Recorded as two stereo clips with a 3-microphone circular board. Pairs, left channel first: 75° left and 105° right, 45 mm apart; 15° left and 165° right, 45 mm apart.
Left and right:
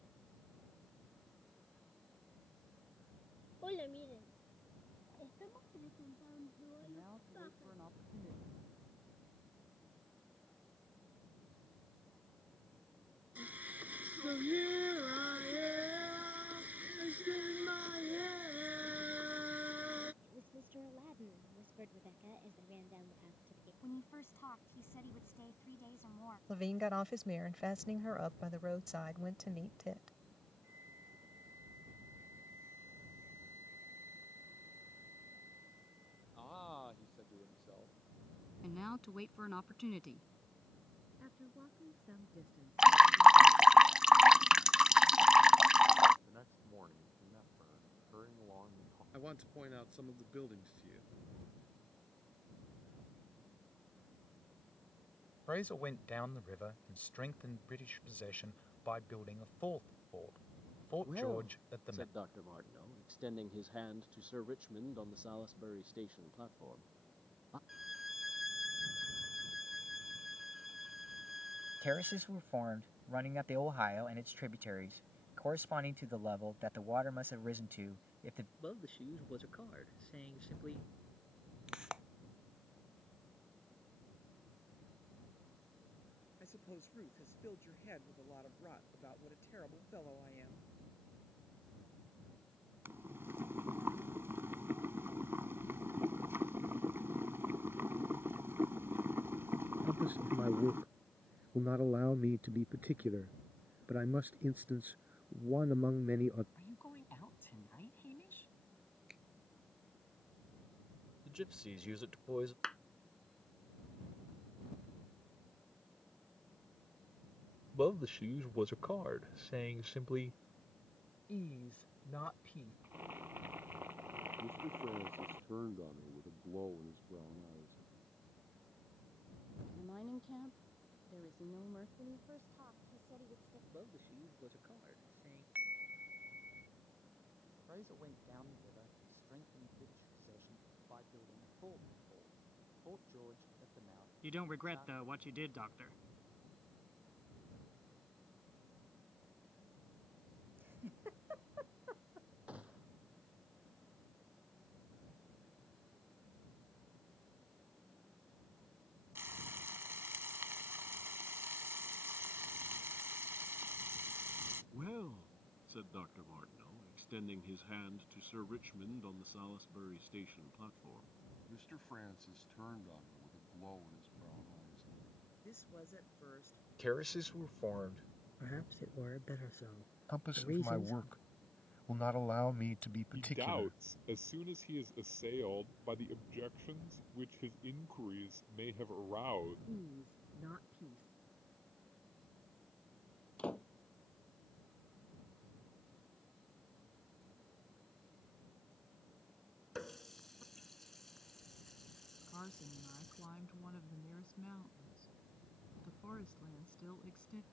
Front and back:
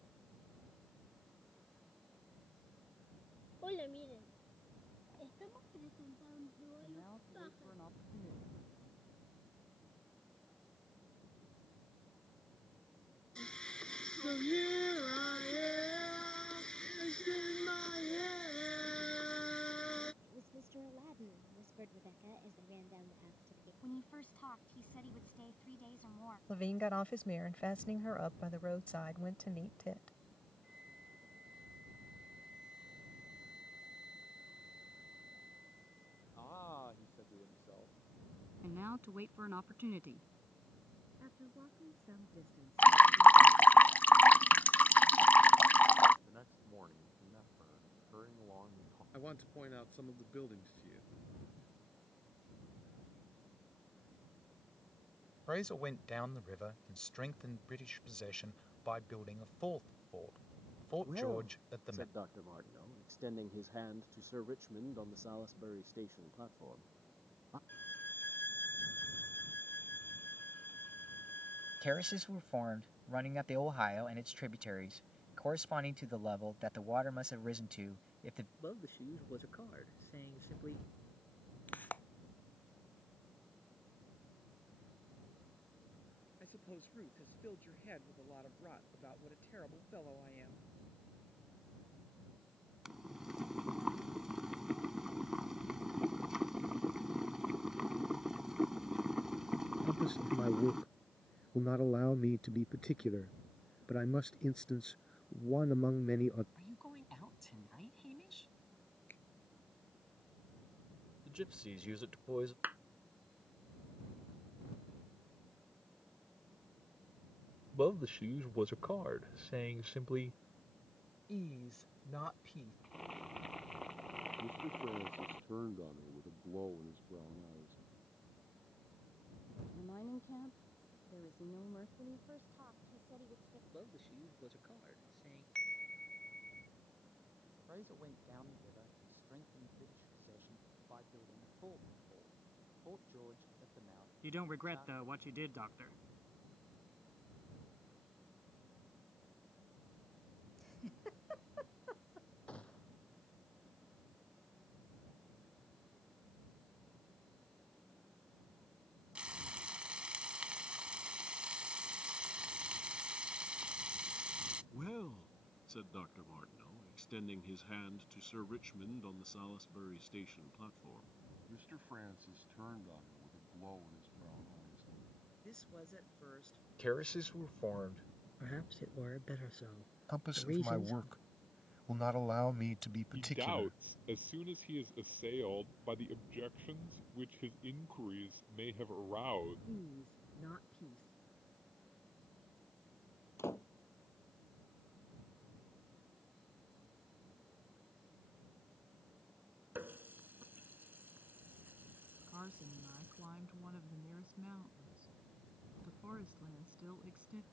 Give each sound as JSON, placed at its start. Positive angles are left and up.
{"t": 3.6, "sound": "a child speaking", "azimuth_deg": 25}
{"t": 6.8, "sound": "a woman speaking", "azimuth_deg": -45}
{"t": 13.3, "sound": "singing", "azimuth_deg": -55}
{"t": 20.2, "sound": "a woman speaking", "azimuth_deg": -150}
{"t": 23.8, "sound": "a woman speaking", "azimuth_deg": 70}
{"t": 26.5, "sound": "a woman speaking", "azimuth_deg": -30}
{"t": 30.6, "sound": "a flute", "azimuth_deg": -90}
{"t": 36.3, "sound": "a man speaking", "azimuth_deg": -10}
{"t": 38.6, "sound": "a woman speaking", "azimuth_deg": 160}
{"t": 41.2, "sound": "a woman speaking", "azimuth_deg": -170}
{"t": 42.8, "sound": "dripping", "azimuth_deg": -30}
{"t": 46.3, "sound": "a man speaking", "azimuth_deg": -125}
{"t": 49.1, "sound": "a man speaking", "azimuth_deg": -40}
{"t": 55.5, "sound": "a man speaking", "azimuth_deg": 80}
{"t": 61.0, "sound": "a man speaking", "azimuth_deg": -165}
{"t": 67.7, "sound": "a violin", "azimuth_deg": -25}
{"t": 71.8, "sound": "a man speaking", "azimuth_deg": -100}
{"t": 78.6, "sound": "a man speaking", "azimuth_deg": 10}
{"t": 81.7, "sound": "a pop", "azimuth_deg": -35}
{"t": 86.4, "sound": "a man speaking", "azimuth_deg": 65}
{"t": 92.8, "sound": "boiling", "azimuth_deg": -85}
{"t": 99.8, "sound": "a man speaking", "azimuth_deg": -60}
{"t": 106.5, "sound": "a woman speaking", "azimuth_deg": 100}
{"t": 109.1, "sound": "a finger snap", "azimuth_deg": -25}
{"t": 111.2, "sound": "a man speaking", "azimuth_deg": -150}
{"t": 112.6, "sound": "a clap", "azimuth_deg": 150}
{"t": 117.7, "sound": "a man speaking", "azimuth_deg": -155}
{"t": 121.3, "sound": "a woman speaking", "azimuth_deg": 95}
{"t": 122.8, "sound": "boiling", "azimuth_deg": -70}
{"t": 124.4, "sound": "a man speaking", "azimuth_deg": -125}
{"t": 129.7, "sound": "a woman speaking", "azimuth_deg": -5}
{"t": 132.0, "sound": "a woman speaking", "azimuth_deg": -120}
{"t": 133.7, "sound": "a man speaking", "azimuth_deg": -75}
{"t": 135.6, "sound": "a chime", "azimuth_deg": -55}
{"t": 137.7, "sound": "a man speaking", "azimuth_deg": -125}
{"t": 144.2, "sound": "a man speaking", "azimuth_deg": -160}
{"t": 150.6, "sound": "a giggle", "azimuth_deg": -70}
{"t": 152.5, "sound": "a gunshot", "azimuth_deg": -45}
{"t": 159.2, "sound": "frying", "azimuth_deg": -105}
{"t": 164.7, "sound": "a man speaking", "azimuth_deg": -60}
{"t": 171.5, "sound": "a man speaking", "azimuth_deg": 150}
{"t": 175.4, "sound": "a woman speaking", "azimuth_deg": 85}
{"t": 176.8, "sound": "a man speaking", "azimuth_deg": 0}
{"t": 178.4, "sound": "a man speaking", "azimuth_deg": 85}
{"t": 180.1, "sound": "a man speaking", "azimuth_deg": 115}
{"t": 183.1, "sound": "a man speaking", "azimuth_deg": -115}
{"t": 189.7, "sound": "a woman speaking", "azimuth_deg": -50}
{"t": 193.4, "sound": "a door slam", "azimuth_deg": 15}
{"t": 199.8, "sound": "a running tap", "azimuth_deg": 155}
{"t": 202.3, "sound": "a woman speaking", "azimuth_deg": 135}